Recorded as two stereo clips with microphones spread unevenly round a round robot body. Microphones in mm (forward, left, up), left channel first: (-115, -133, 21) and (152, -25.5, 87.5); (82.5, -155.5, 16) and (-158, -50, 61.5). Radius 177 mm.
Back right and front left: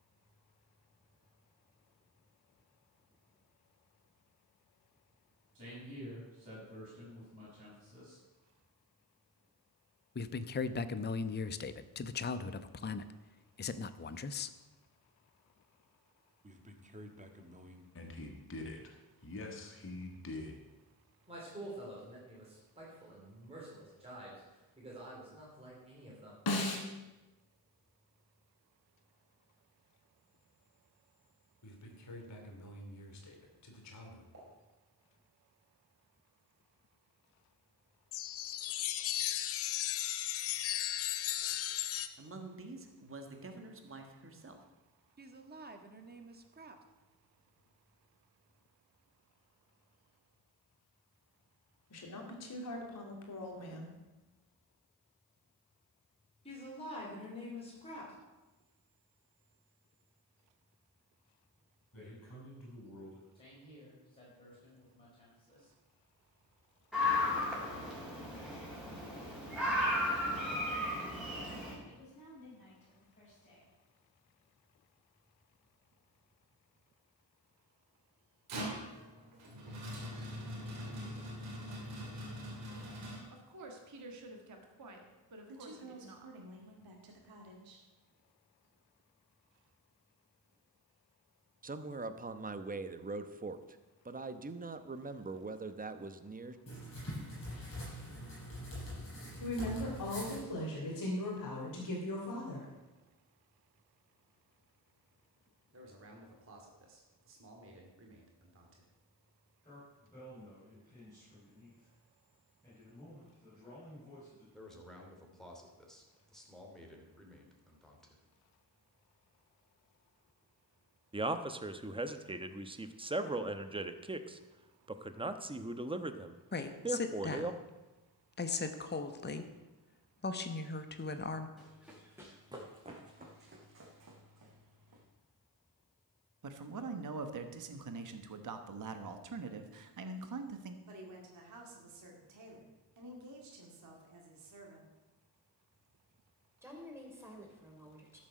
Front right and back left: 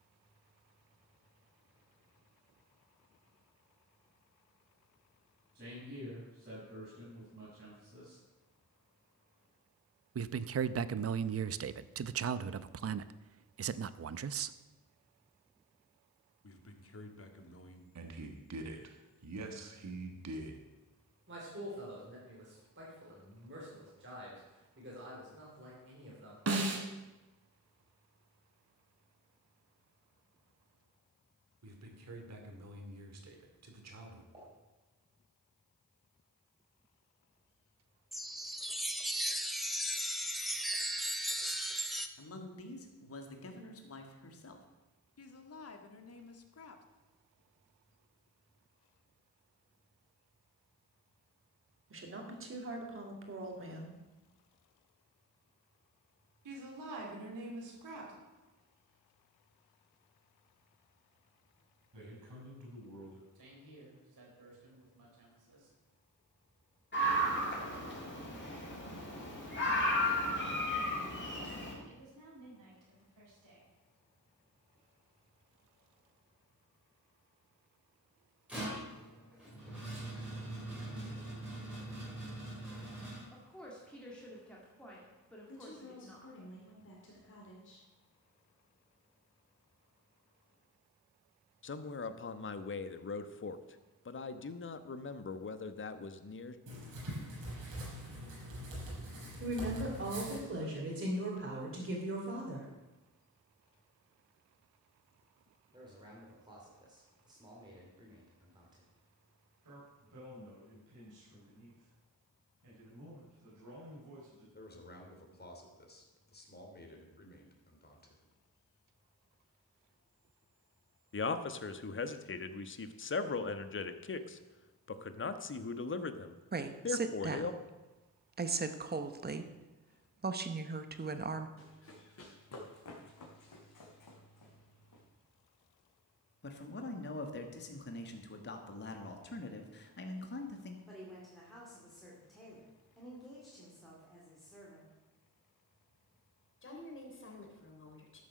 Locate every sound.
5.5 s a man speaking: 90° left, 5.5 m
10.2 s a man speaking: straight behind, 0.6 m
16.4 s a man speaking: 50° right, 1.7 m
17.9 s a man speaking: 170° left, 1.5 m
21.3 s a man speaking: 100° left, 3.5 m
26.5 s a snare drum: 175° right, 2 m
31.6 s a man speaking: straight behind, 2.5 m
34.3 s a pop: 80° left, 3.5 m
38.1 s a chime: 125° right, 0.6 m
42.2 s a man speaking: 25° right, 1.8 m
45.2 s a woman speaking: 40° right, 1.5 m
51.9 s a woman speaking: 165° right, 2.5 m
56.5 s a woman speaking: 135° left, 3 m
61.9 s a man speaking: 155° left, 6 m
63.4 s a man speaking: 130° left, 4 m
66.9 s a scream: 70° right, 4 m
71.8 s a woman speaking: 135° left, 5 m
78.5 s a rattle: 70° left, 2.5 m
83.3 s a woman speaking: 60° left, 1.7 m
85.5 s a woman speaking: 25° left, 1.9 m
91.6 s a man speaking: 45° right, 0.9 m
96.7 s writing: 150° left, 7.5 m
99.4 s a woman speaking: 165° right, 3 m
105.7 s a man speaking: 75° left, 2 m
109.6 s a man speaking: 125° left, 5 m
114.5 s a man speaking: 75° right, 3 m
121.1 s a man speaking: 55° right, 1.0 m
126.5 s a woman speaking: 150° right, 1.1 m
131.6 s running footsteps: 65° right, 4.5 m; by 135.0 s 25° left, 3 m
136.4 s a man speaking: 10° left, 1.3 m
140.8 s a woman speaking: 65° left, 2 m
146.6 s a woman speaking: 60° right, 3 m